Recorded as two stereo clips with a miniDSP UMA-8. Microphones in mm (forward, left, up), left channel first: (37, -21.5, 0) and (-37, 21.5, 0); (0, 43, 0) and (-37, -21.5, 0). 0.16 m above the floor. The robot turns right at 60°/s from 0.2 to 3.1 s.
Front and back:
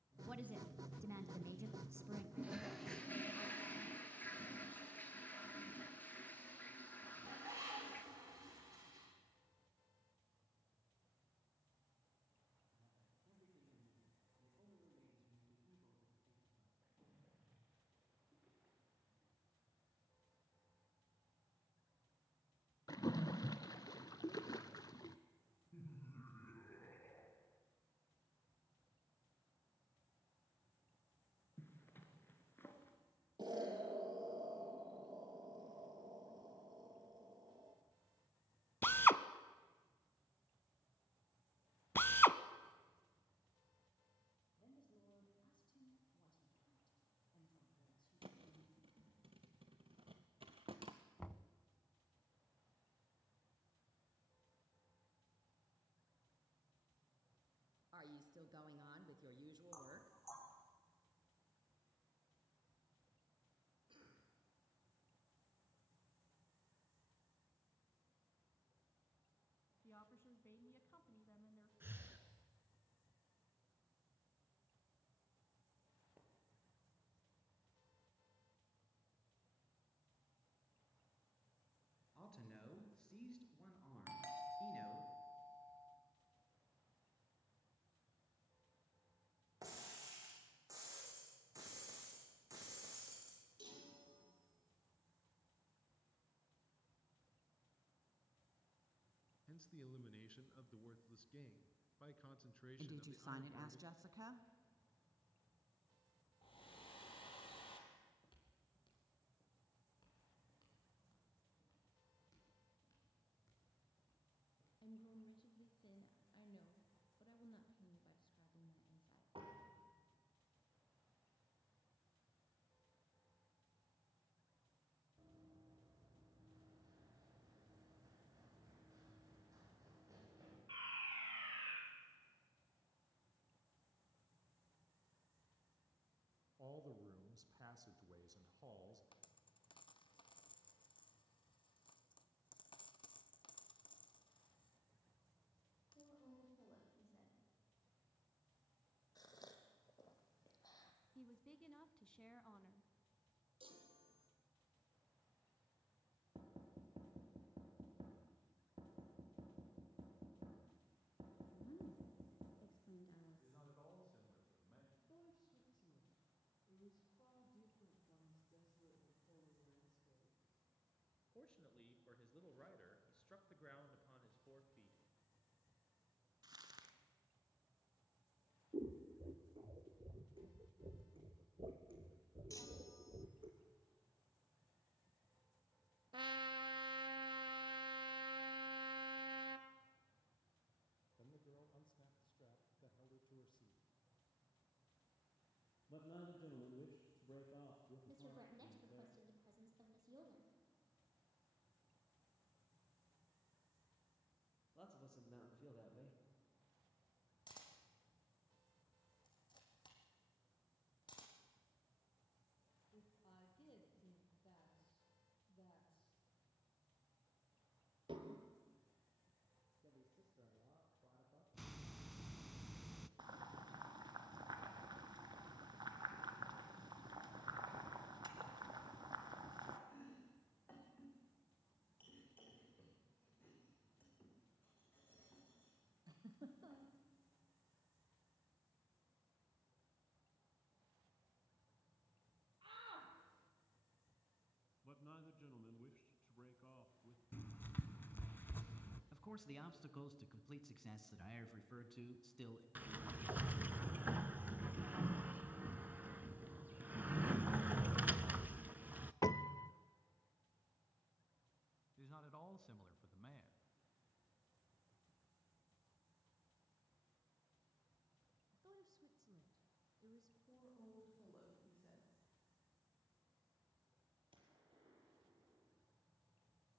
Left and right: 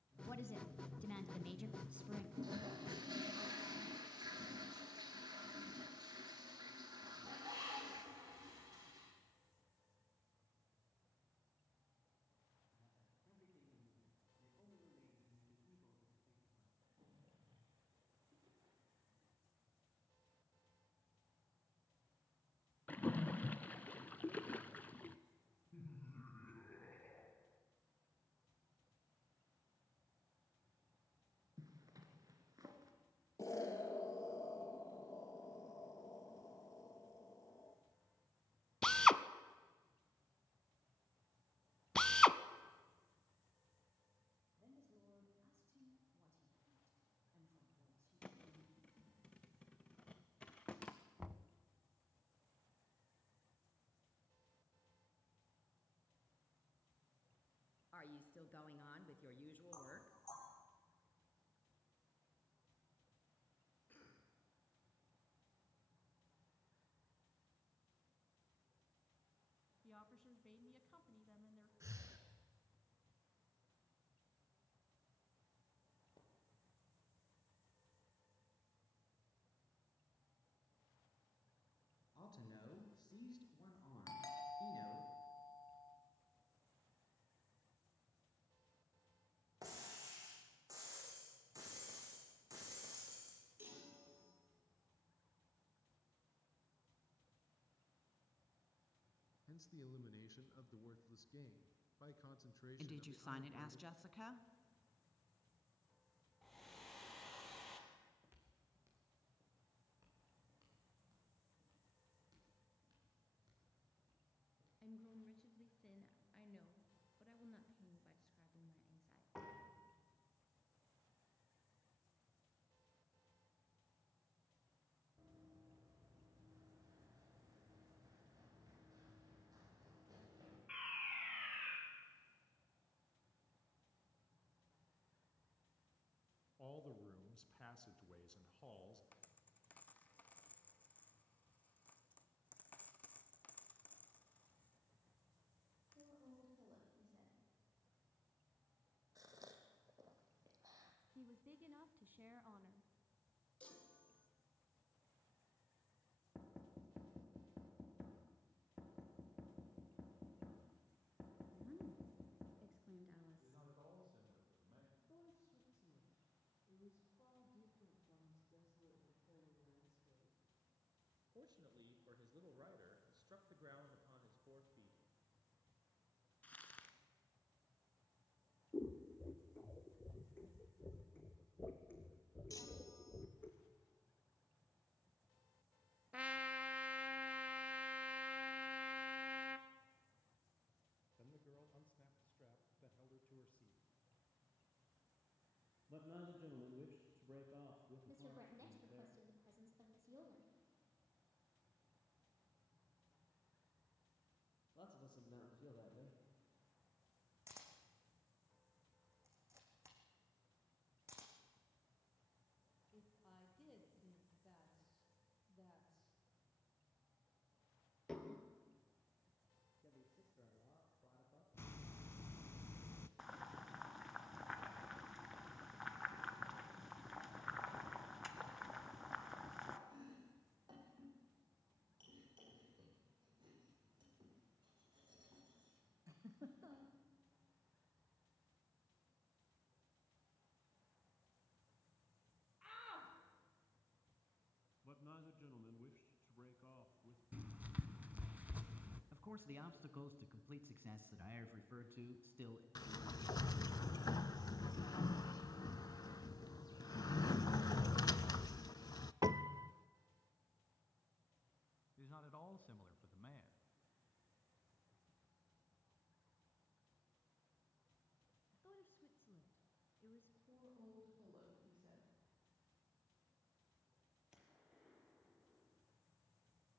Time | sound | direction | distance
0.2 | a woman speaking | 80° left | 1.4 m
2.3 | a toilet flushing | 145° right | 1.9 m
7.0 | a bird | 160° right | 6 m
12.7 | a man speaking | 125° left | 8 m
16.8 | a splash | 135° right | 8 m
22.9 | a splash | straight ahead | 0.8 m
25.7 | laughter | 10° left | 1.6 m
31.6 | a zipper | 90° right | 2.5 m
33.4 | an explosion | 110° left | 2.5 m
38.8 | a drill | 5° right | 0.6 m
44.6 | a woman speaking | 60° right | 8 m
48.2 | a thud | 140° left | 1.4 m
51.2 | knocking | 75° right | 0.8 m
57.9 | a woman speaking | 125° left | 2 m
59.7 | knocking | 25° left | 7 m
63.9 | a cough | 130° left | 4.5 m
69.8 | a woman speaking | 15° right | 1.2 m
71.8 | breathing | 155° right | 2 m
76.2 | a splash | 80° left | 3.5 m
82.2 | a man speaking | 50° left | 3 m
84.1 | a doorbell | 90° left | 3 m
89.6 | breaking glass | 160° right | 6 m
93.6 | a chime | straight behind | 4 m
99.5 | a man speaking | 45° left | 1.5 m
102.8 | a woman speaking | 155° left | 1.4 m
106.4 | a hair dryer | 25° right | 3 m
107.9 | footsteps | 55° right | 6 m
114.8 | a woman speaking | 20° right | 2.5 m
119.3 | a piano | 155° left | 5.5 m
125.2 | running footsteps | 165° right | 4.5 m
130.7 | a fire alarm | 165° left | 6 m
136.6 | a man speaking | 140° left | 1.9 m
139.1 | a dropped coin | 10° right | 0.6 m
145.9 | a woman speaking | 90° right | 9 m
149.2 | a gasp | 75° right | 2.5 m
151.2 | a woman speaking | 100° right | 1.1 m
153.6 | a chime | 135° left | 2 m
156.3 | knocking | 160° left | 3 m
161.5 | a woman speaking | 40° right | 1.8 m
163.4 | a man speaking | 110° right | 8.5 m
165.0 | a woman speaking | 10° left | 5 m
171.3 | a man speaking | 110° right | 2.5 m
176.4 | crumpling | 130° left | 1.4 m
178.7 | scissors | 130° left | 3 m
182.5 | a chime | 20° left | 1.2 m
186.1 | a trumpet | 170° left | 1.1 m
191.2 | a man speaking | 10° right | 3 m
195.9 | a man speaking | 65° right | 2.5 m
198.1 | a woman speaking | 165° right | 4.5 m
204.8 | a man speaking | 50° left | 5.5 m
207.5 | a camera shutter | 65° right | 3 m
212.9 | a woman speaking | 25° right | 5.5 m
218.1 | dishes clattering | 145° left | 2.5 m
219.8 | a man speaking | 120° left | 3.5 m
221.5 | a hiss | 60° left | 0.9 m
223.2 | boiling | 155° left | 1.9 m
229.9 | chopping | 100° right | 6 m
236.1 | a giggle | 165° right | 3 m
242.6 | a shout | 165° left | 4 m
244.8 | a man speaking | 30° left | 1.4 m
247.3 | writing | 75° right | 1.1 m
249.1 | a man speaking | 115° right | 1.7 m
252.8 | a sliding door | 85° left | 0.5 m
259.2 | a piano | 80° right | 0.6 m
262.0 | a man speaking | 40° left | 1.0 m
268.5 | a woman speaking | 120° left | 1.9 m
270.5 | a woman speaking | 105° right | 10 m
274.3 | a gunshot | 160° left | 5 m